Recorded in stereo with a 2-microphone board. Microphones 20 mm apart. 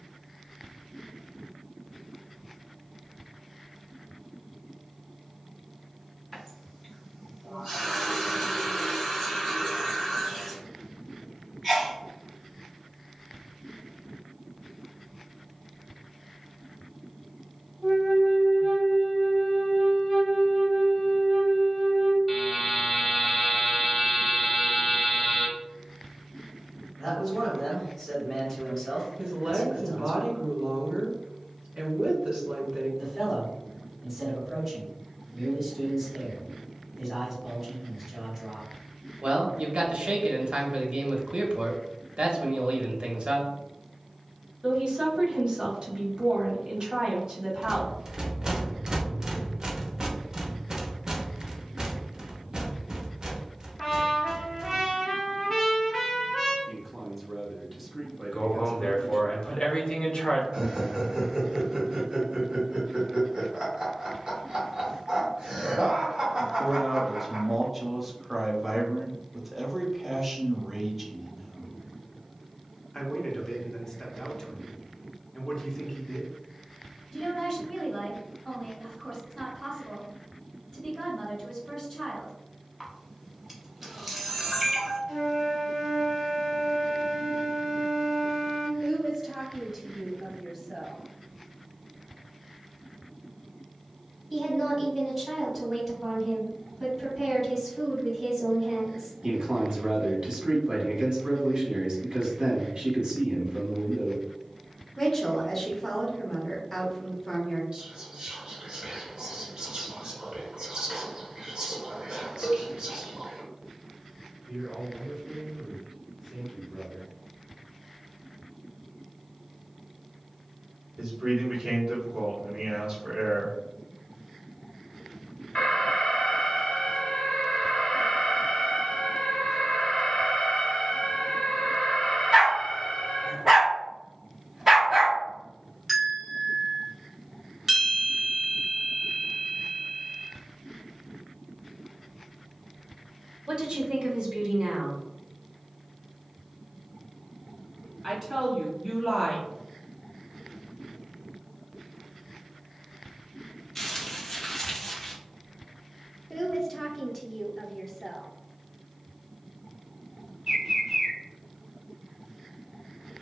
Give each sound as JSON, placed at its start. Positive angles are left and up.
{"t": 6.3, "sound": "a running tap", "side_deg": 5, "distance_m": 1.5}
{"t": 11.6, "sound": "a sneeze", "side_deg": 0, "distance_m": 2.0}
{"t": 17.8, "sound": "a flute", "side_deg": -30, "distance_m": 1.4}
{"t": 22.3, "sound": "a buzzer", "side_deg": -5, "distance_m": 0.7}
{"t": 27.0, "sound": "a man speaking", "side_deg": 15, "distance_m": 1.6}
{"t": 29.2, "sound": "a woman speaking", "side_deg": -65, "distance_m": 1.1}
{"t": 33.0, "sound": "a man speaking", "side_deg": -5, "distance_m": 1.6}
{"t": 39.2, "sound": "a man speaking", "side_deg": -70, "distance_m": 0.6}
{"t": 44.6, "sound": "a woman speaking", "side_deg": -45, "distance_m": 0.9}
{"t": 47.6, "sound": "a rattle", "side_deg": -40, "distance_m": 0.6}
{"t": 53.8, "sound": "a trumpet", "side_deg": 10, "distance_m": 0.8}
{"t": 56.7, "sound": "a man speaking", "side_deg": 0, "distance_m": 0.7}
{"t": 58.3, "sound": "a man speaking", "side_deg": 60, "distance_m": 0.7}
{"t": 60.5, "sound": "laughter", "side_deg": -40, "distance_m": 1.0}
{"t": 66.4, "sound": "a man speaking", "side_deg": -10, "distance_m": 0.6}
{"t": 72.9, "sound": "a man speaking", "side_deg": 35, "distance_m": 0.6}
{"t": 77.1, "sound": "a woman speaking", "side_deg": 20, "distance_m": 1.3}
{"t": 82.8, "sound": "a camera shutter", "side_deg": -15, "distance_m": 0.8}
{"t": 85.1, "sound": "a flute", "side_deg": 5, "distance_m": 1.2}
{"t": 88.8, "sound": "a woman speaking", "side_deg": 0, "distance_m": 1.1}
{"t": 94.3, "sound": "a woman speaking", "side_deg": 0, "distance_m": 1.9}
{"t": 99.2, "sound": "a man speaking", "side_deg": -50, "distance_m": 0.9}
{"t": 105.0, "sound": "a woman speaking", "side_deg": 25, "distance_m": 0.7}
{"t": 107.7, "sound": "whispering", "side_deg": -45, "distance_m": 1.1}
{"t": 112.4, "sound": "a cowbell", "side_deg": 20, "distance_m": 0.6}
{"t": 114.4, "sound": "a man speaking", "side_deg": -5, "distance_m": 1.8}
{"t": 121.0, "sound": "a man speaking", "side_deg": -40, "distance_m": 0.9}
{"t": 125.5, "sound": "an alarm", "side_deg": 75, "distance_m": 0.5}
{"t": 132.3, "sound": "a dog barking", "side_deg": -20, "distance_m": 1.3}
{"t": 135.9, "sound": "a bell", "side_deg": 0, "distance_m": 0.9}
{"t": 137.7, "sound": "a bell", "side_deg": -10, "distance_m": 0.6}
{"t": 143.5, "sound": "a woman speaking", "side_deg": -60, "distance_m": 0.8}
{"t": 148.0, "sound": "a woman speaking", "side_deg": 5, "distance_m": 1.8}
{"t": 153.8, "sound": "crumpling", "side_deg": 25, "distance_m": 0.6}
{"t": 156.3, "sound": "a woman speaking", "side_deg": 10, "distance_m": 0.6}
{"t": 160.5, "sound": "a bird", "side_deg": -35, "distance_m": 1.6}